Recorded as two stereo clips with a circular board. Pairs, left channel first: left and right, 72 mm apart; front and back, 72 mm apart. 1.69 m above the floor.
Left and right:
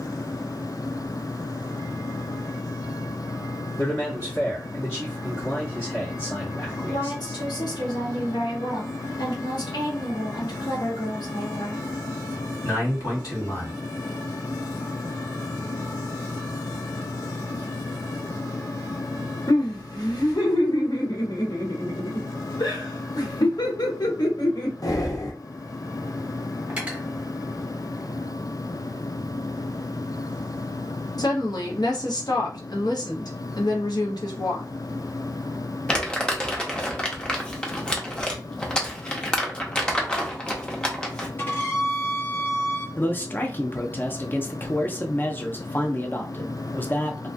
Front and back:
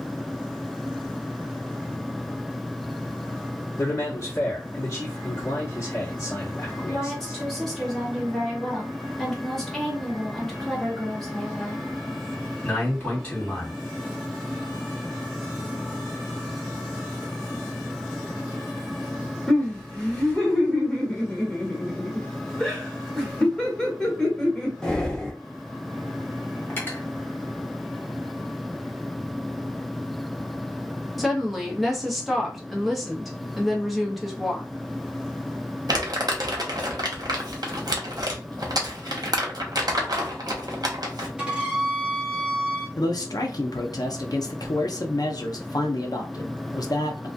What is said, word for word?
The demand was fair, and the chief inclined his head in sign of acquiescence. Wyatt's two sisters I knew very well, and most amiable and clever girls they were. nine point two mile. Suddenly, Nessus stopped and listened, and then resumed his walk. The most striking protest against the coercive measures finally adopted was that of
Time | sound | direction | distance
3.8 | a man speaking | 50° left | 0.8 m
6.9 | a woman speaking | 85° left | 1.1 m
12.6 | a man speaking | 70° left | 1.5 m
19.5 | laughter | 80° left | 1.3 m
24.8 | breathing | 80° left | 0.6 m
26.7 | cutlery clinking | 30° right | 0.9 m
31.2 | a woman speaking | 90° left | 0.7 m
35.9 | crumpling | 170° left | 0.6 m
41.4 | a violin | 120° left | 1.2 m
43.0 | a man speaking | 30° left | 0.5 m